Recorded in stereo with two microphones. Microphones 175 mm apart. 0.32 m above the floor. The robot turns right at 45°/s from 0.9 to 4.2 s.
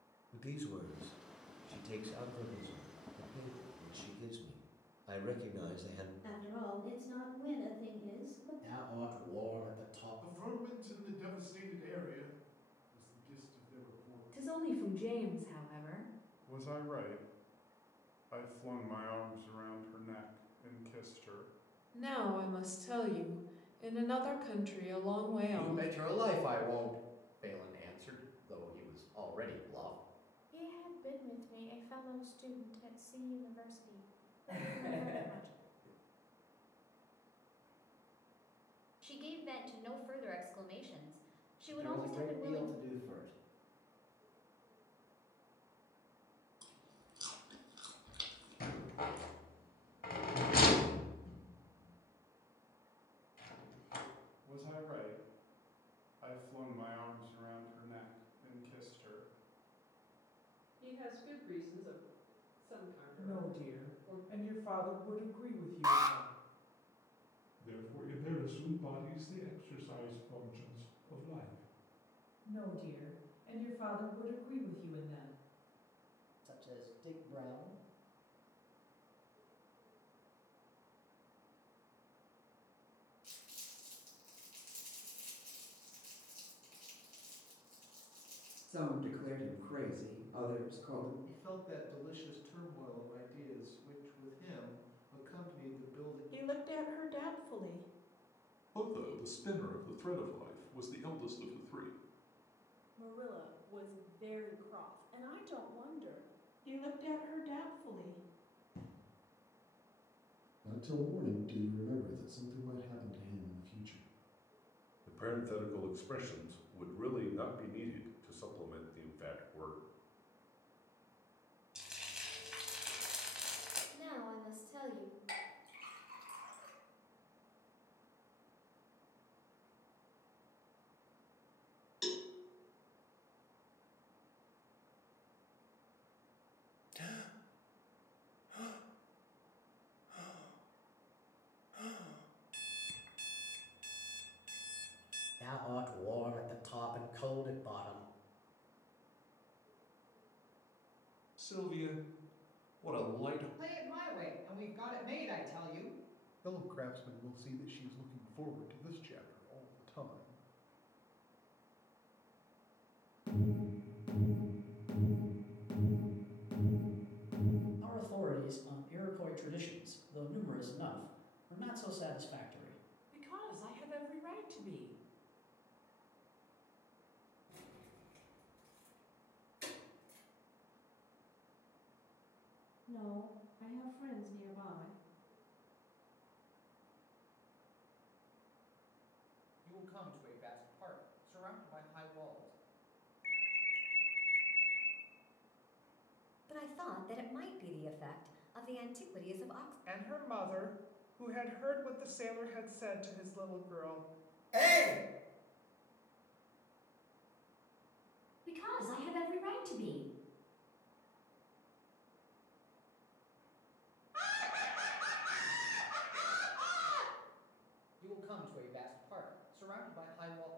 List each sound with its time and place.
0.3 s a man speaking: 15° left (ahead or behind), 0.9 m; by 6.1 s 25° right (ahead or behind), 0.9 m
6.2 s a woman speaking: 20° left (ahead or behind), 1.8 m
8.6 s a man speaking: 55° right (ahead or behind), 3 m
10.2 s a man speaking: 10° right (ahead or behind), 3 m
14.3 s a woman speaking: 10° left (ahead or behind), 1.1 m
16.5 s a man speaking: 15° left (ahead or behind), 1.0 m
21.9 s a woman speaking: centre (ahead or behind), 1.3 m
25.5 s a man speaking: 20° right (ahead or behind), 1.4 m
30.5 s a woman speaking: 15° left (ahead or behind), 1.0 m
34.5 s laughter: 40° right (ahead or behind), 3 m
39.0 s a woman speaking: 5° right (ahead or behind), 1.1 m
41.7 s a man speaking: 15° right (ahead or behind), 1.9 m
46.6 s chewing: 25° right (ahead or behind), 1.1 m
48.6 s a rattle: 55° left (ahead or behind), 0.9 m
54.5 s a man speaking: 30° right (ahead or behind), 1.7 m
60.8 s a woman speaking: 35° right (ahead or behind), 1.3 m
63.2 s a woman speaking: 25° left (ahead or behind), 1.5 m
65.8 s an alarm: 20° right (ahead or behind), 0.6 m
67.6 s a man speaking: 30° left (ahead or behind), 2.5 m
72.5 s a woman speaking: 45° left (ahead or behind), 2 m
76.5 s a man speaking: 30° right (ahead or behind), 1.5 m
83.2 s crumpling: 55° right (ahead or behind), 3.5 m
88.7 s a woman speaking: 55° right (ahead or behind), 3.5 m
91.2 s a man speaking: 15° left (ahead or behind), 2.5 m
96.3 s a woman speaking: 25° left (ahead or behind), 1.0 m
98.8 s a man speaking: 15° left (ahead or behind), 1.5 m
103.0 s a woman speaking: 35° right (ahead or behind), 1.1 m
106.7 s a woman speaking: 40° left (ahead or behind), 2 m
108.8 s an explosion: 70° left (ahead or behind), 1.7 m
110.6 s a man speaking: 30° right (ahead or behind), 3 m
115.1 s a man speaking: 15° left (ahead or behind), 1.1 m
121.8 s frying: 5° right (ahead or behind), 1.3 m
123.9 s a woman speaking: 25° right (ahead or behind), 1.4 m
125.3 s a clink: 60° right (ahead or behind), 2.5 m
132.0 s a cowbell: centre (ahead or behind), 0.9 m
136.9 s a gasp: 50° left (ahead or behind), 0.6 m
142.5 s an alarm clock: 50° right (ahead or behind), 0.8 m
145.4 s a man speaking: 15° left (ahead or behind), 0.9 m
151.4 s a man speaking: 40° left (ahead or behind), 1.2 m
153.6 s a woman speaking: 25° right (ahead or behind), 2.5 m
156.4 s a man speaking: 10° left (ahead or behind), 1.0 m
163.3 s an alarm: 30° left (ahead or behind), 2 m
167.8 s a man speaking: 50° left (ahead or behind), 1.5 m
173.1 s a woman speaking: 10° right (ahead or behind), 1.3 m
177.5 s keys jangling: 60° right (ahead or behind), 3.5 m
182.9 s a woman speaking: 45° left (ahead or behind), 2.5 m
189.7 s a man speaking: 10° right (ahead or behind), 1.7 m
193.2 s an alarm: 15° left (ahead or behind), 1.4 m
196.5 s a woman speaking: centre (ahead or behind), 1.1 m
199.9 s a woman speaking: 10° right (ahead or behind), 1.0 m
204.5 s a shout: 45° right (ahead or behind), 1.4 m
208.5 s a woman speaking: 5° left (ahead or behind), 2.5 m
214.1 s laughter: 15° right (ahead or behind), 2.5 m
218.0 s a man speaking: 35° right (ahead or behind), 1.0 m